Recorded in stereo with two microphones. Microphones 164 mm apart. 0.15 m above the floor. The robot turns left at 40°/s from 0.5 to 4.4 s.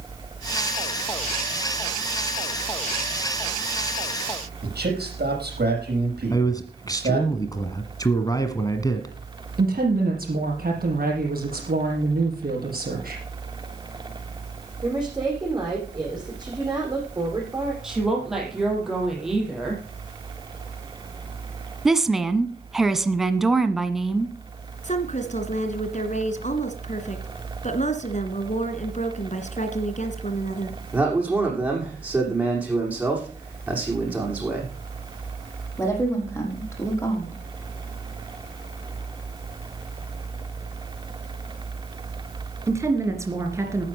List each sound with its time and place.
4.6 s a man speaking: 65° right (ahead or behind), 6.5 m
6.3 s a man speaking: 20° left (ahead or behind), 1.3 m
9.6 s a woman speaking: 60° right (ahead or behind), 6 m
14.8 s a woman speaking: 20° right (ahead or behind), 6 m
17.8 s a woman speaking: 5° right (ahead or behind), 6 m
21.9 s a woman speaking: centre (ahead or behind), 1.1 m
24.8 s a woman speaking: 45° left (ahead or behind), 1.9 m
30.9 s a man speaking: 10° right (ahead or behind), 7.5 m
35.8 s a woman speaking: 15° left (ahead or behind), 6.5 m
42.7 s a woman speaking: 15° right (ahead or behind), 3 m